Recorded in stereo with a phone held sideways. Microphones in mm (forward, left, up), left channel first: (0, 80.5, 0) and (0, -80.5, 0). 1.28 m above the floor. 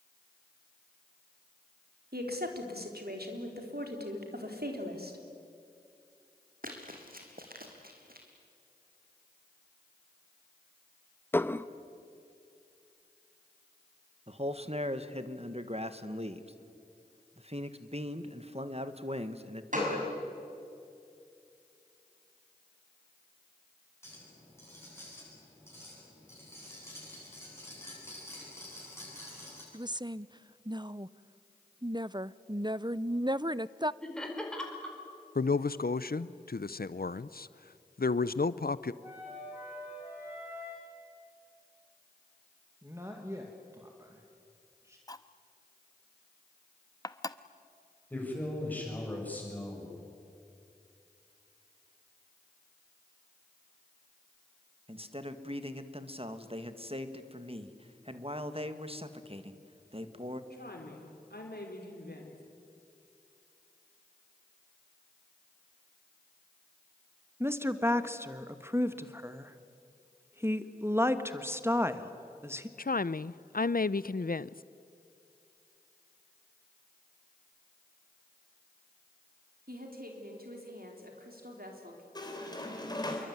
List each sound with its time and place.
2.1 s a woman speaking: 80° right, 3.5 m
6.6 s running footsteps: 60° right (ahead or behind), 4 m; by 8.3 s 70° right (ahead or behind), 3.5 m
11.3 s dishes clattering: 15° left (ahead or behind), 0.6 m
14.3 s a man speaking: 40° right (ahead or behind), 1.4 m
19.7 s a gunshot: 50° right (ahead or behind), 6 m
24.0 s a clink: 15° left (ahead or behind), 10 m
29.7 s a woman speaking: 30° right (ahead or behind), 0.5 m
34.0 s laughter: 5° left (ahead or behind), 4.5 m
35.4 s a man speaking: 70° left (ahead or behind), 0.5 m
39.0 s a flute: 15° right (ahead or behind), 7.5 m
42.8 s a man speaking: 20° right (ahead or behind), 2 m
45.1 s cutlery clinking: 25° left (ahead or behind), 0.7 m
48.1 s a man speaking: 10° left (ahead or behind), 7 m
54.9 s a man speaking: 35° right (ahead or behind), 1.5 m
60.5 s a woman speaking: 85° left, 3.5 m
67.4 s a woman speaking: 15° right (ahead or behind), 1.3 m
72.8 s a woman speaking: 65° left (ahead or behind), 0.5 m
79.7 s a woman speaking: 70° right (ahead or behind), 3.5 m
82.2 s a squeak: 25° left (ahead or behind), 3.5 m